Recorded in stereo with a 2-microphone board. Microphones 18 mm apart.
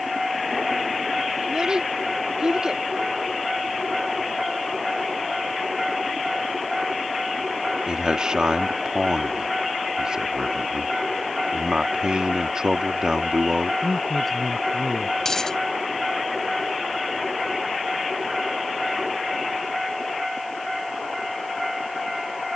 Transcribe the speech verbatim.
Ready? Here we go. It has shined upon me, he said reverently, in my pain and trouble down below.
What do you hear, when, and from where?
1.4 s a child speaking: 55° right (ahead or behind)
7.9 s a man speaking: 50° right (ahead or behind)
13.8 s a man speaking: 5° left (ahead or behind)
15.2 s a dropped coin: 25° left (ahead or behind)